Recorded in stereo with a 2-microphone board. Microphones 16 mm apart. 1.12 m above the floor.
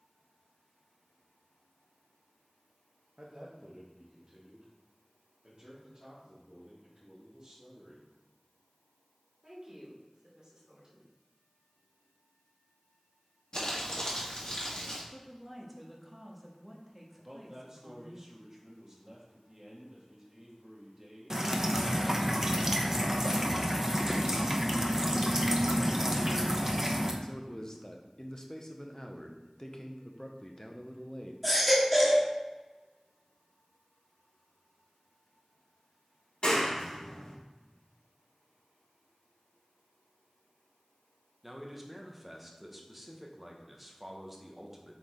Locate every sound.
3.2 s a man speaking: 75° right (ahead or behind), 1.0 m; by 8.1 s 55° right (ahead or behind), 3.5 m
9.4 s a woman speaking: 50° right (ahead or behind), 3 m
13.5 s crumpling: 55° left (ahead or behind), 1.9 m
15.1 s a woman speaking: 5° right (ahead or behind), 1.3 m
17.2 s a man speaking: 30° right (ahead or behind), 1.9 m
21.3 s dripping: 25° right (ahead or behind), 0.8 m
27.2 s a man speaking: 40° left (ahead or behind), 0.8 m
31.4 s a baby crying: centre (ahead or behind), 1.6 m
36.4 s a clap: 85° left, 2.5 m
41.4 s a man speaking: 10° right (ahead or behind), 1.1 m